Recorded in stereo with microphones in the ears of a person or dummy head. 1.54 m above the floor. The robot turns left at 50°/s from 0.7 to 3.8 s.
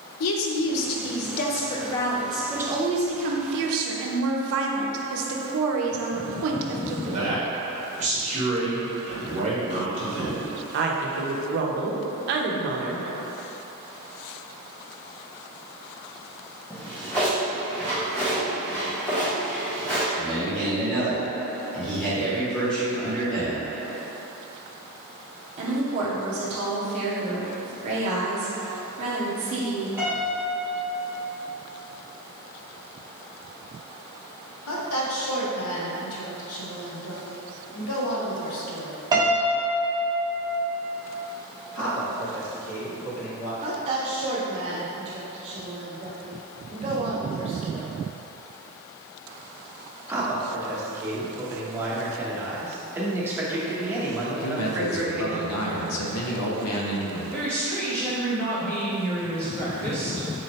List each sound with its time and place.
0.2 s a woman speaking: 80° left, 0.6 m; by 7.0 s 75° right, 0.6 m
7.0 s a man speaking: 35° right (ahead or behind), 1.3 m
10.7 s a woman speaking: 55° right (ahead or behind), 0.6 m
16.7 s a drawer: 5° left (ahead or behind), 0.8 m
20.1 s a man speaking: 5° left (ahead or behind), 1.6 m
25.6 s a woman speaking: 35° right (ahead or behind), 0.7 m
30.0 s a piano: 10° right (ahead or behind), 1.8 m
34.7 s a woman speaking: 80° left, 0.9 m
39.1 s a piano: 20° right (ahead or behind), 1.0 m
41.8 s a man speaking: 75° left (ahead or behind), 2.0 m
43.6 s a woman speaking: 35° right (ahead or behind), 0.8 m
50.1 s a man speaking: 10° right (ahead or behind), 0.8 m
54.4 s a man speaking: 80° left, 0.7 m
57.3 s a woman speaking: 5° left (ahead or behind), 1.2 m